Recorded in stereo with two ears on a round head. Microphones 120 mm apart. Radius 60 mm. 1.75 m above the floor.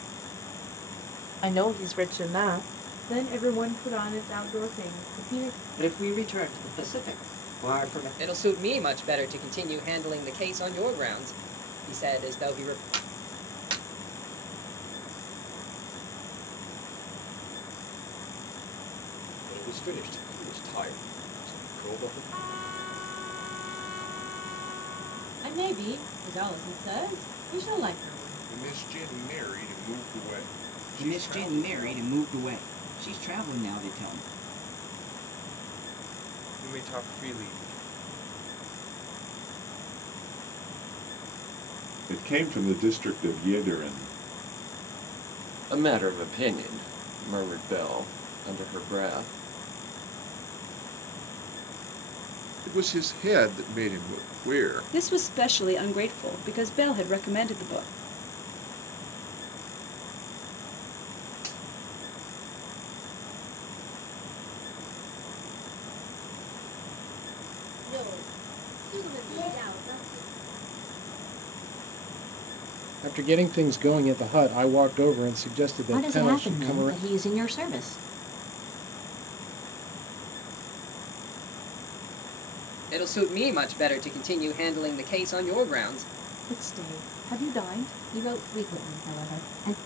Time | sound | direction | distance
1.4 | a woman speaking | 40° left (ahead or behind) | 0.9 m
3.1 | a woman speaking | 35° left (ahead or behind) | 1.0 m
5.8 | a man speaking | 40° left (ahead or behind) | 1.9 m
8.2 | a man speaking | 55° right (ahead or behind) | 0.9 m
12.9 | a clap | 40° right (ahead or behind) | 1.2 m
19.5 | a man speaking | 75° left (ahead or behind) | 1.4 m
22.3 | a trumpet | 5° left (ahead or behind) | 2.0 m
25.4 | a woman speaking | 35° right (ahead or behind) | 1.9 m
28.5 | a man speaking | 65° left (ahead or behind) | 1.6 m
31.0 | a man speaking | 60° right (ahead or behind) | 1.0 m
36.6 | a man speaking | centre (ahead or behind) | 0.8 m
42.1 | a man speaking | 60° right (ahead or behind) | 0.9 m
45.7 | a woman speaking | 40° right (ahead or behind) | 1.1 m
52.7 | a man speaking | 85° right | 0.5 m
54.9 | a woman speaking | 50° left (ahead or behind) | 1.0 m
61.4 | a finger snap | 20° right (ahead or behind) | 2.5 m
67.8 | a woman speaking | 60° right (ahead or behind) | 1.3 m
69.3 | a child speaking | 35° left (ahead or behind) | 3 m
73.0 | a man speaking | 50° right (ahead or behind) | 0.6 m
75.9 | a woman speaking | centre (ahead or behind) | 1.1 m
82.9 | a man speaking | 65° left (ahead or behind) | 1.2 m
86.5 | a woman speaking | 25° left (ahead or behind) | 0.6 m
88.1 | a woman speaking | 35° left (ahead or behind) | 2.5 m